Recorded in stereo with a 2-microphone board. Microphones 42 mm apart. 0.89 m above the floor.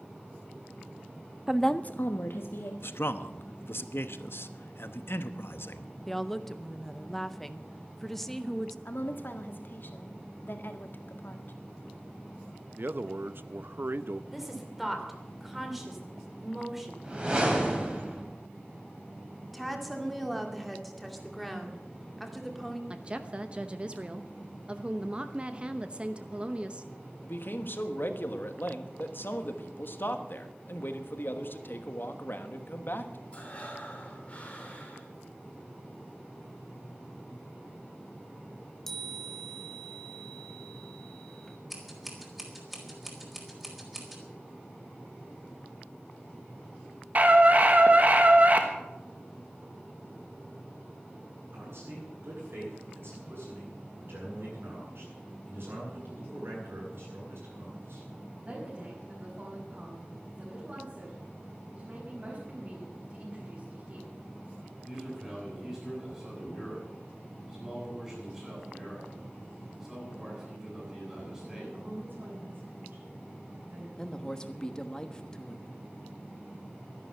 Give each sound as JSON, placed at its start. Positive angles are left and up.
{"t": 1.5, "sound": "a woman speaking", "side_deg": -10, "distance_m": 0.6}
{"t": 2.8, "sound": "a man speaking", "side_deg": 65, "distance_m": 0.8}
{"t": 6.1, "sound": "a woman speaking", "side_deg": 5, "distance_m": 0.7}
{"t": 8.8, "sound": "a woman speaking", "side_deg": 60, "distance_m": 1.5}
{"t": 12.8, "sound": "a man speaking", "side_deg": -60, "distance_m": 0.6}
{"t": 14.3, "sound": "a woman speaking", "side_deg": -10, "distance_m": 2.5}
{"t": 17.0, "sound": "a whoosh", "side_deg": -25, "distance_m": 3.0}
{"t": 19.5, "sound": "a woman speaking", "side_deg": 5, "distance_m": 2.0}
{"t": 22.9, "sound": "a woman speaking", "side_deg": -25, "distance_m": 0.8}
{"t": 27.2, "sound": "a man speaking", "side_deg": 60, "distance_m": 1.3}
{"t": 33.3, "sound": "breathing", "side_deg": 25, "distance_m": 3.5}
{"t": 38.9, "sound": "a chime", "side_deg": 10, "distance_m": 1.0}
{"t": 41.7, "sound": "scissors", "side_deg": 0, "distance_m": 3.0}
{"t": 47.1, "sound": "a scream", "side_deg": -40, "distance_m": 1.2}
{"t": 51.5, "sound": "a man speaking", "side_deg": -65, "distance_m": 9.5}
{"t": 58.4, "sound": "a woman speaking", "side_deg": -30, "distance_m": 4.5}
{"t": 64.8, "sound": "a man speaking", "side_deg": -15, "distance_m": 9.5}
{"t": 71.7, "sound": "a woman speaking", "side_deg": -55, "distance_m": 7.5}
{"t": 74.0, "sound": "a woman speaking", "side_deg": 20, "distance_m": 1.2}